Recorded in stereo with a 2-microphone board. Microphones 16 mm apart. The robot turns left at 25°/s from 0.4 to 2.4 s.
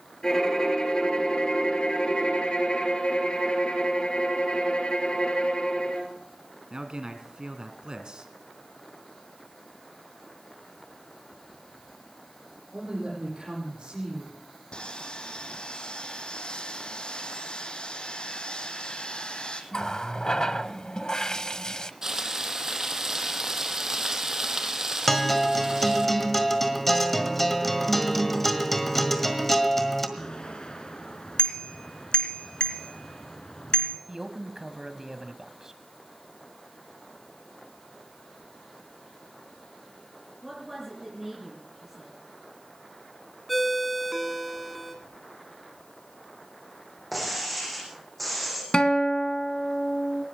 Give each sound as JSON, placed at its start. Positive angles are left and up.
{"t": 0.2, "sound": "a violin", "azimuth_deg": 135, "distance_m": 2.5}
{"t": 6.7, "sound": "a man speaking", "side_deg": -55, "distance_m": 2.5}
{"t": 12.7, "sound": "a woman speaking", "side_deg": -65, "distance_m": 10.0}
{"t": 14.7, "sound": "sawing", "side_deg": 75, "distance_m": 1.8}
{"t": 19.7, "sound": "a running tap", "side_deg": 45, "distance_m": 0.8}
{"t": 22.0, "sound": "frying", "side_deg": -30, "distance_m": 1.5}
{"t": 25.1, "sound": "a guitar", "side_deg": 10, "distance_m": 1.6}
{"t": 30.2, "sound": "a bicycle bell", "side_deg": 65, "distance_m": 2.5}
{"t": 34.1, "sound": "a man speaking", "side_deg": -30, "distance_m": 1.4}
{"t": 40.4, "sound": "a woman speaking", "side_deg": -15, "distance_m": 4.5}
{"t": 43.5, "sound": "a ringtone", "side_deg": 0, "distance_m": 1.9}
{"t": 47.1, "sound": "breaking glass", "side_deg": 0, "distance_m": 6.0}
{"t": 48.7, "sound": "a guitar", "side_deg": 60, "distance_m": 1.3}